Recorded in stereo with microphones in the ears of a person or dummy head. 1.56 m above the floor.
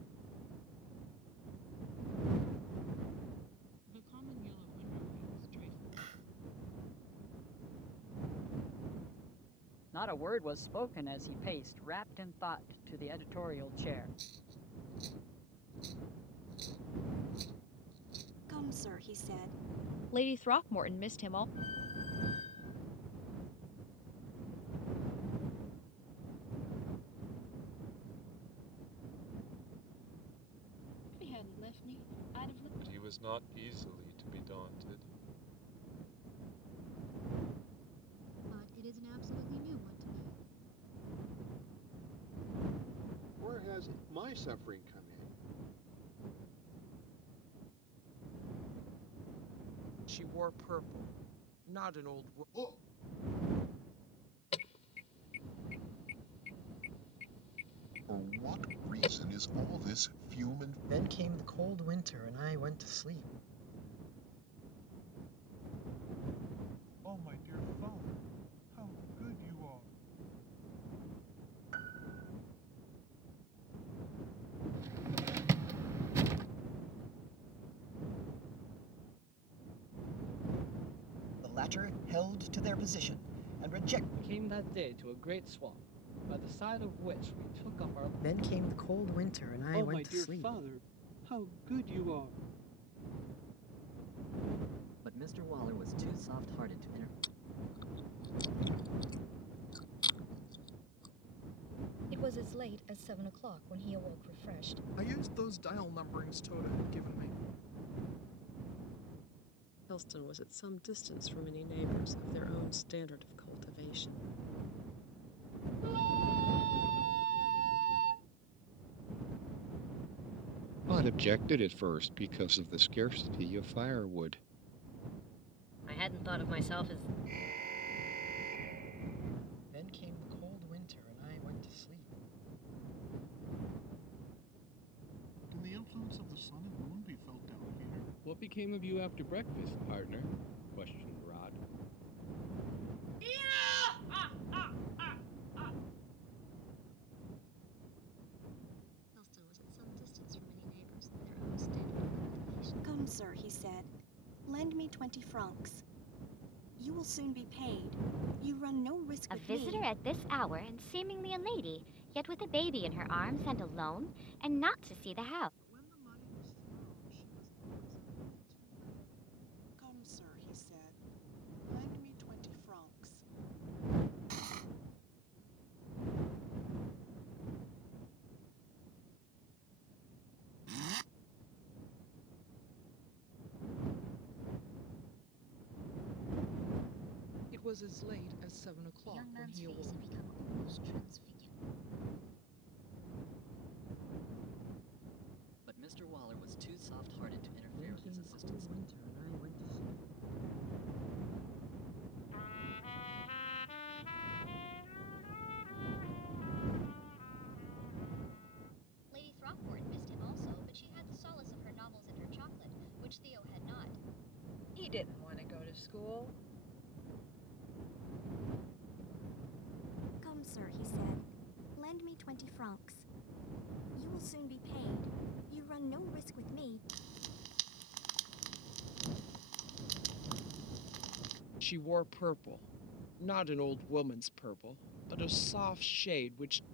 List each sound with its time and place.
3.9 s a woman speaking: 35° right (ahead or behind)
5.9 s a hiss: 40° right (ahead or behind)
9.9 s a man speaking: 10° left (ahead or behind)
14.2 s a dropped coin: 55° right (ahead or behind)
18.5 s a woman speaking: 80° right
20.1 s a woman speaking: 35° left (ahead or behind)
21.6 s a squeak: 40° left (ahead or behind)
31.1 s a woman speaking: 40° left (ahead or behind)
32.8 s a man speaking: 25° right (ahead or behind)
38.5 s a woman speaking: 90° right
43.4 s a man speaking: 35° right (ahead or behind)
50.1 s a woman speaking: 70° right (ahead or behind)
52.5 s a shout: 20° left (ahead or behind)
54.5 s an alarm: 35° left (ahead or behind)
58.1 s a man speaking: 65° right (ahead or behind)
60.9 s a man speaking: 80° right
67.0 s a man speaking: 15° right (ahead or behind)
71.7 s a piano: 55° right (ahead or behind)
74.7 s a cupboard door: 15° right (ahead or behind)
81.4 s a man speaking: 45° right (ahead or behind)
84.2 s a man speaking: 35° right (ahead or behind)
88.2 s a man speaking: 55° left (ahead or behind)
89.7 s a man speaking: 40° right (ahead or behind)
95.0 s a man speaking: 85° right
97.2 s chewing: 20° left (ahead or behind)
102.1 s a woman speaking: 40° right (ahead or behind)
105.0 s a woman speaking: 55° left (ahead or behind)
109.9 s a woman speaking: 55° left (ahead or behind)
115.8 s a flute: 40° right (ahead or behind)
120.9 s a man speaking: 35° right (ahead or behind)
125.9 s a woman speaking: 5° left (ahead or behind)
127.3 s a car horn: 50° right (ahead or behind)
129.7 s a man speaking: 40° right (ahead or behind)
135.5 s a man speaking: 15° right (ahead or behind)
138.2 s a man speaking: 40° left (ahead or behind)
143.2 s laughter: 80° right
149.2 s a woman speaking: 55° right (ahead or behind)
152.8 s a woman speaking: 65° right (ahead or behind)
159.3 s a woman speaking: 5° left (ahead or behind)
165.6 s a woman speaking: 85° right
169.8 s a woman speaking: 80° right
174.3 s cutlery clinking: 50° right (ahead or behind)
180.7 s a zipper: 60° right (ahead or behind)
187.5 s a woman speaking: 45° right (ahead or behind)
189.1 s a woman speaking: 70° right (ahead or behind)
195.7 s a man speaking: 65° right (ahead or behind)
197.8 s a man speaking: 30° right (ahead or behind)
202.3 s a trumpet: 35° left (ahead or behind)
209.1 s a woman speaking: 60° right (ahead or behind)
214.8 s a woman speaking: 10° left (ahead or behind)
220.2 s a woman speaking: 65° left (ahead or behind)
226.9 s frying: 75° right (ahead or behind)
231.6 s a woman speaking: 45° left (ahead or behind)